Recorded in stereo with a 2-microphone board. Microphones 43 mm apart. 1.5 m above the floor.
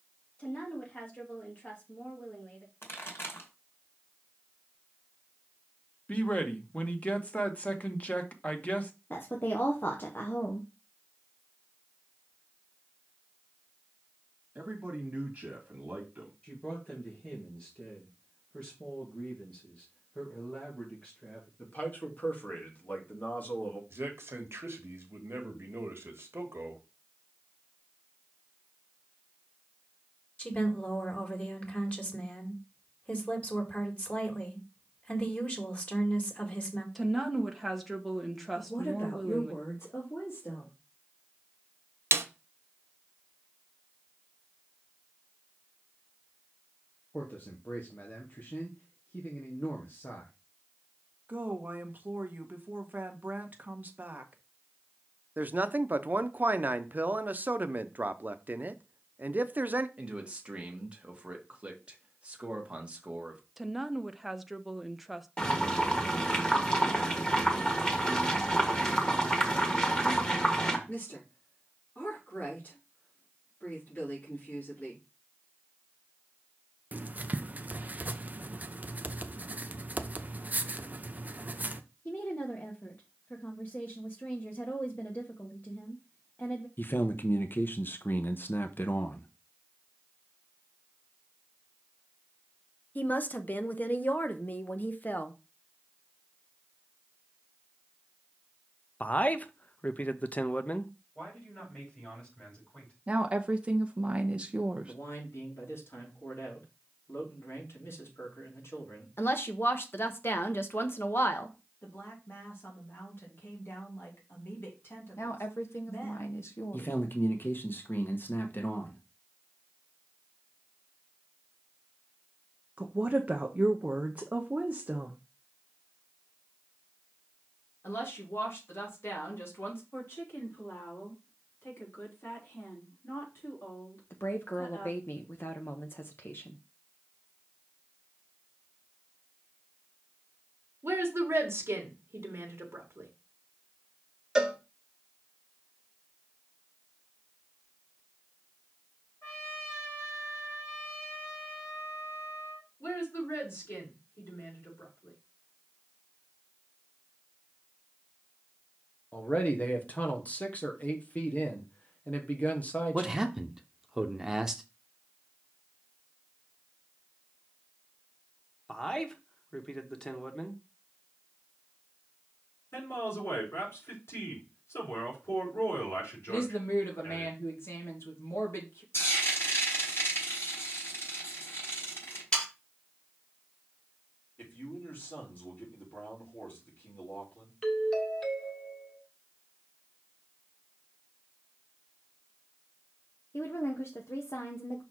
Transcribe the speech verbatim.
To none would Hasdrubal entrust more willingly the... Be ready. When he gets that second check, I guess... That's what they all thought at the home. Everybody knew Jeff and liked him. She brought them to him instead. Her small grievances, her elaborate extravagance. The pipes were perforated like the nozzle of eccentricities would never be noticed at Stokoe. She bent lower over the unconscious man. His lips were parted slightly, and the usual sternness of his mouth. To none would Hasdrubal entrust more willingly. What about your words of wisdom? Porthos embraced Madame Truchen, heaving an enormous sigh. Go, I implore you, before Van Brandt comes back. There's nothing but one quinine pill and a soda mint drop left in it, and if there's any... Into it streamed, over it clicked, score upon score of... To none would Hasdrubal entrust... Mister Arkwright, breathed Billy confusedly. He made another effort, for conversation with strangers had always been a difficulty to him, and it... He found the communication screen and snapped it on. He must have been within a yard of me when he fell. Five? Repeated the Tin Woodman. Why did you not make the honest man's acquaintance? Now everything of mine is yours. The wine being by this time poured out, Lowton drank to Missus Perker and the children. Unless you washed the dust down just once in a while. The black mass on the mountain came down like amoebic tentacles. Now everything of then, mine is yours. He found the communication screen and snapped it on. But what about your words of wisdom? Unless you wash the dust down just once. For chicken pulao, take a good fat hen, not too old. The brave girl obeyed me without a moment's hesitation. Where's the redskin? He demanded abruptly. Where's the redskin? He demanded abruptly. Already they have tunneled six or eight feet in and have begun side. What happened? Odin asked. Five? Repeated the Tin Woodman. Ten miles away, perhaps fifteen. Somewhere off Port Royal, I should judge. This is the mood of a man who examines with morbid... If you and your sons will give me the brown horse of the King of Lachlan... He would relinquish the three signs in the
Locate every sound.
0.4 s a woman speaking: 30° left (ahead or behind), 3 m
2.8 s a pop: 60° left (ahead or behind), 2.5 m
6.1 s a man speaking: 35° left (ahead or behind), 1.2 m
9.1 s a woman speaking: 55° left (ahead or behind), 0.9 m
14.6 s a man speaking: 30° right (ahead or behind), 1.9 m
16.4 s a man speaking: 30° left (ahead or behind), 2 m
21.6 s a man speaking: 40° left (ahead or behind), 2 m
23.9 s a man speaking: 65° right (ahead or behind), 1.6 m
30.4 s a woman speaking: 35° left (ahead or behind), 1.8 m
37.0 s a woman speaking: centre (ahead or behind), 1.4 m
38.5 s a woman speaking: 75° left (ahead or behind), 2 m
42.1 s a snare drum: 70° right (ahead or behind), 0.6 m
47.1 s a man speaking: 45° left (ahead or behind), 1.2 m
51.3 s a woman speaking: 40° right (ahead or behind), 1.1 m
55.4 s a man speaking: 40° right (ahead or behind), 0.6 m
60.0 s a man speaking: 25° right (ahead or behind), 1.5 m
63.6 s a woman speaking: 5° right (ahead or behind), 0.6 m
65.4 s boiling: 20° left (ahead or behind), 1.5 m
70.9 s a woman speaking: 35° left (ahead or behind), 3.5 m
76.9 s writing: 40° right (ahead or behind), 0.6 m
82.0 s a woman speaking: 45° left (ahead or behind), 1.1 m
86.8 s a man speaking: 50° left (ahead or behind), 0.6 m
93.0 s a woman speaking: 40° left (ahead or behind), 0.8 m
99.0 s a man speaking: 35° left (ahead or behind), 0.6 m
101.2 s a man speaking: 30° left (ahead or behind), 4.5 m
103.1 s a woman speaking: 25° right (ahead or behind), 0.8 m
104.9 s a man speaking: 70° left (ahead or behind), 3 m
109.2 s a woman speaking: 55° left (ahead or behind), 1.0 m
111.8 s a woman speaking: 60° left (ahead or behind), 2.5 m
115.2 s a woman speaking: 80° left, 1.3 m
116.7 s a man speaking: 50° left (ahead or behind), 1.2 m
122.8 s a woman speaking: 30° right (ahead or behind), 0.8 m
127.8 s a woman speaking: 60° left (ahead or behind), 3 m
129.9 s a woman speaking: 65° left (ahead or behind), 3.5 m
134.1 s a woman speaking: 55° left (ahead or behind), 0.7 m
140.8 s a woman speaking: 60° right (ahead or behind), 1.5 m
144.3 s a cowbell: 15° right (ahead or behind), 1.0 m
149.2 s a trumpet: 70° left (ahead or behind), 3.5 m
152.8 s a woman speaking: 70° left (ahead or behind), 4.5 m
159.1 s a man speaking: 35° left (ahead or behind), 1.2 m
162.9 s a man speaking: 10° right (ahead or behind), 0.8 m
168.7 s a man speaking: 15° left (ahead or behind), 1.2 m
172.7 s a man speaking: 70° left (ahead or behind), 4.5 m
176.3 s a woman speaking: 70° left (ahead or behind), 2 m
178.9 s frying: 60° left (ahead or behind), 4.5 m
182.3 s sawing: 20° left (ahead or behind), 2.5 m
184.4 s a man speaking: 40° left (ahead or behind), 4 m
187.6 s a doorbell: 15° left (ahead or behind), 1.2 m
193.3 s a woman speaking: 80° left, 1.0 m